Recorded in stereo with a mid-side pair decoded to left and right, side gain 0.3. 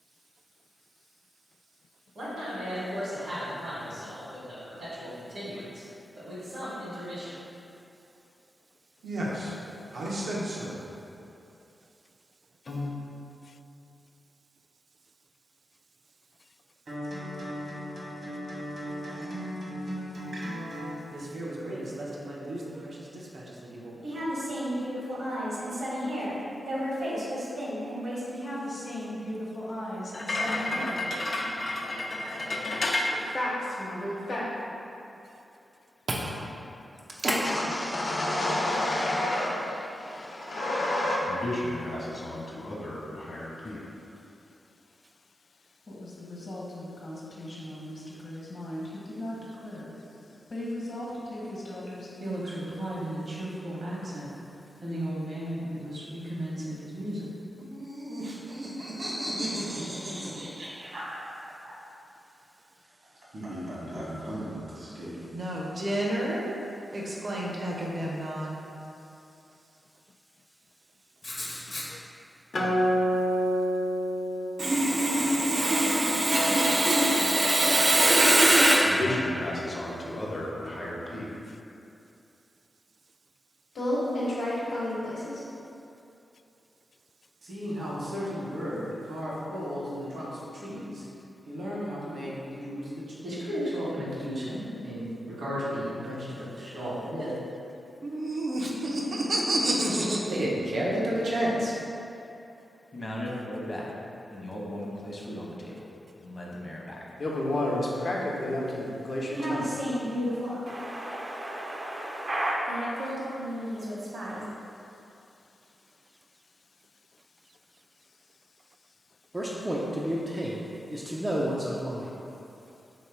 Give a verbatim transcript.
Lifetime may of course have a promise with a perpetual continuance, but with some intermission. Yes, I said so. This fear was greatest lest he might lose the precious dispatches of evil. He had the same beautiful eyes and sunny hair, though her face was thin and wasted. He had the same beautiful eyes and sunny hair. Facts, mother, facts. Vision passes on to other and higher being. What was the result of the consultation on Mister Gray's mind, he did not declare, but he resolved to take his daughter's. Felix replied in a cheerful accent, and the old man was recommencing his music. No dinner? Exclaimed Agamemnon. Vision passes on to other and higher beings. Dull and trite commonplaces. Seeing how a certain bird carved holes in the trunks of trees, he learned how to make use the trees. His critics will accuse him in regard to the impression of Shaw myth. They didn't care, they took a chance. He mounted and rode back, and the old woman placed food on the table and led the mare back. The open water was practically up to the glacier. He had the same beautiful. And I filled up the knees with spies. First point to be obtained is to know one's own mind.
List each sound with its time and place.
2.1 s a man speaking: 70° right, 1.4 m
9.0 s a man speaking: 70° right, 0.9 m
12.7 s a piano: 35° left, 0.9 m
16.9 s a guitar: 60° right, 1.3 m
21.1 s a man speaking: 70° right, 0.9 m
24.0 s a woman speaking: 70° right, 1.4 m
28.3 s a woman speaking: 40° left, 1.2 m
30.1 s a rattle: 45° left, 0.6 m
33.1 s a woman speaking: 50° left, 1.0 m
36.1 s chewing: 55° right, 0.7 m
37.4 s sawing: 65° left, 0.8 m
41.3 s a man speaking: 45° left, 1.3 m
45.9 s a woman speaking: 45° left, 1.2 m
52.2 s a woman speaking: 65° right, 1.3 m
57.6 s laughter: 65° right, 1.5 m
63.3 s a man speaking: 60° right, 1.3 m
65.3 s a woman speaking: 50° right, 0.9 m
71.2 s writing: 30° left, 0.9 m
72.5 s a guitar: 40° left, 0.8 m
74.6 s sawing: 60° right, 0.8 m
78.8 s a man speaking: 40° left, 0.9 m
83.8 s a woman speaking: 65° left, 1.0 m
87.4 s a man speaking: 65° right, 1.4 m
93.2 s a man speaking: 65° right, 1.4 m
98.0 s laughter: 55° right, 0.7 m
100.3 s a man speaking: 70° right, 0.8 m
102.9 s a man speaking: 25° left, 1.0 m
107.2 s a man speaking: 50° left, 0.9 m
109.3 s a woman speaking: 65° right, 1.6 m
110.7 s an explosion: 40° right, 0.7 m
112.7 s a woman speaking: 60° right, 1.3 m
119.3 s a man speaking: 20° right, 0.5 m